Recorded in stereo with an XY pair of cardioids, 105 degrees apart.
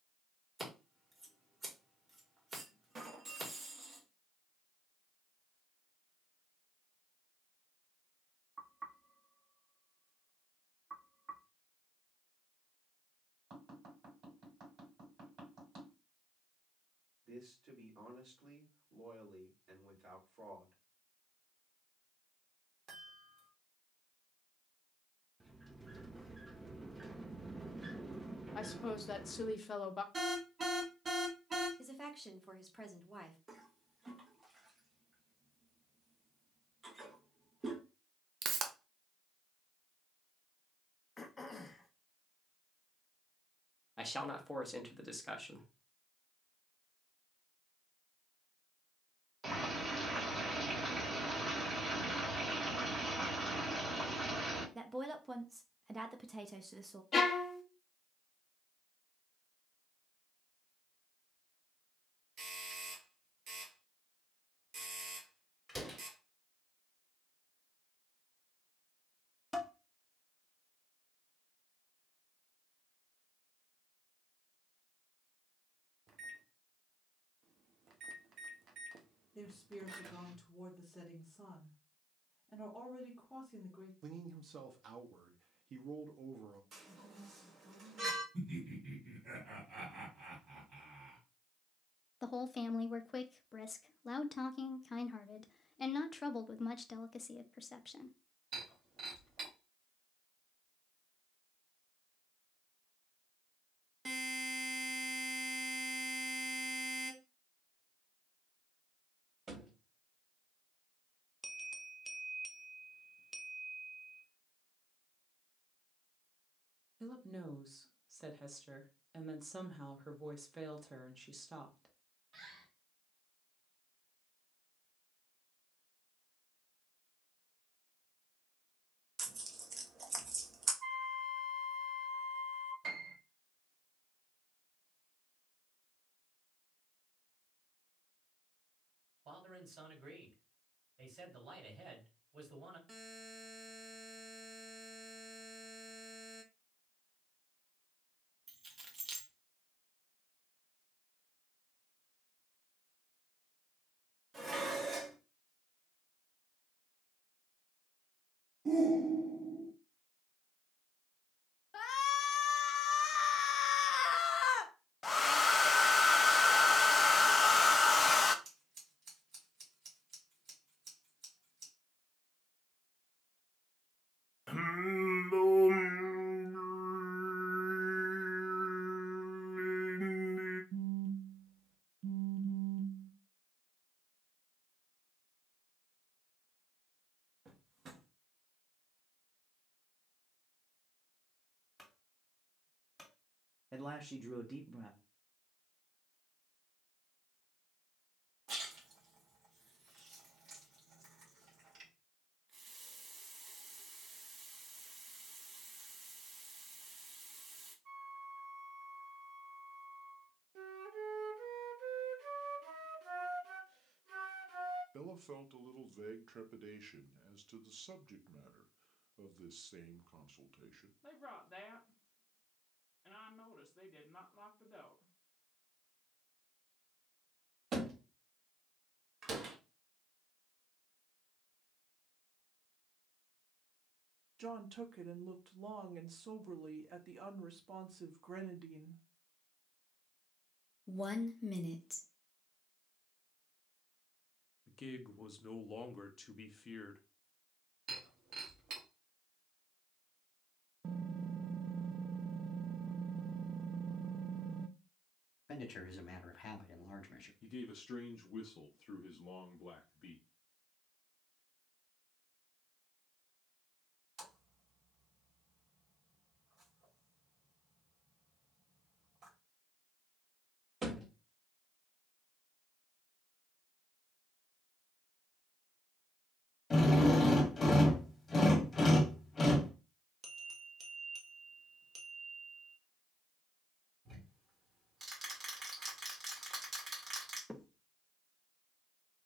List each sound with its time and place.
0.6 s scissors: 30° right, 1.8 m
2.5 s a clunk: 45° right, 1.6 m
8.6 s knocking: 25° right, 1.6 m
13.5 s tapping: 70° right, 3 m
17.2 s a man speaking: 70° right, 2.5 m
22.9 s a chime: 60° right, 1.5 m
25.4 s a sliding door: 20° right, 0.7 m
28.6 s a woman speaking: 40° left, 0.7 m
30.1 s an alarm: 45° right, 1.7 m
31.8 s a woman speaking: 10° right, 1.3 m
33.5 s a toilet flushing: 30° right, 1.1 m
38.4 s a pop: 65° right, 0.7 m
41.2 s throat clearing: 30° left, 0.7 m
44.0 s a man speaking: straight ahead, 1.2 m
49.4 s boiling: 40° right, 2 m
54.8 s a woman speaking: 20° right, 0.6 m
57.1 s a violin: 35° left, 0.8 m
62.4 s a doorbell: 70° right, 3 m
65.7 s a door slam: straight ahead, 1.9 m
69.5 s dishes clattering: 10° left, 1.1 m
76.1 s a microwave: 55° right, 0.8 m
79.3 s a woman speaking: 5° right, 1.5 m
84.0 s a man speaking: 60° right, 0.7 m
86.7 s a chime: 55° right, 2 m
88.3 s laughter: 50° right, 2.5 m
92.2 s a woman speaking: 35° left, 0.6 m
98.5 s breaking glass: 65° right, 2 m
104.0 s a buzzer: 25° right, 1.4 m
109.5 s a thud: 40° right, 2 m
111.4 s a bell: straight ahead, 0.7 m
117.0 s a woman speaking: 20° right, 1.2 m
122.3 s a bird: 50° right, 2.5 m
129.2 s tearing paper: 45° right, 0.8 m
130.8 s a flute: 35° right, 0.7 m
132.8 s a piano: 60° right, 2.5 m
139.2 s a man speaking: 70° right, 3 m
142.9 s a buzzer: 15° right, 0.9 m
148.5 s keys jangling: 35° right, 1.0 m
154.3 s dishes clattering: 40° right, 1.8 m
158.7 s a shout: 35° right, 0.9 m
161.7 s a shout: 65° left, 0.8 m
165.0 s a hair dryer: 30° left, 0.5 m
168.4 s scissors: 55° right, 2.5 m
174.5 s singing: 5° right, 0.7 m
180.7 s a phone buzzing: 60° right, 0.8 m
187.4 s a drawer: 45° right, 1.3 m
191.8 s a clunk: 5° left, 2 m
193.7 s a man speaking: 20° right, 0.8 m
198.5 s a splash: 65° right, 2 m
202.5 s a running tap: 45° right, 1.0 m
207.8 s a flute: 45° right, 0.7 m
210.6 s a flute: 70° right, 0.7 m
214.9 s a man speaking: 60° right, 0.8 m
221.0 s a woman speaking: 15° left, 1.2 m
227.7 s a thud: 55° right, 1.8 m
229.2 s a door slam: 50° right, 1.1 m
234.4 s a woman speaking: 55° right, 0.9 m
240.9 s a woman speaking: 20° left, 0.6 m
244.7 s a man speaking: 35° left, 0.7 m
247.9 s breaking glass: 70° right, 1.6 m
250.8 s typing on a keyboard: 45° right, 0.5 m
255.5 s a man speaking: 65° left, 1.1 m
257.4 s a man speaking: 60° left, 0.6 m
264.2 s a splash: 60° right, 2.5 m
270.8 s a thud: 30° right, 1.9 m
276.7 s a drill: 30° left, 1.4 m
280.2 s a bell: 50° right, 1.1 m
284.1 s ticking: 40° right, 2.0 m
287.5 s a crack: straight ahead, 0.5 m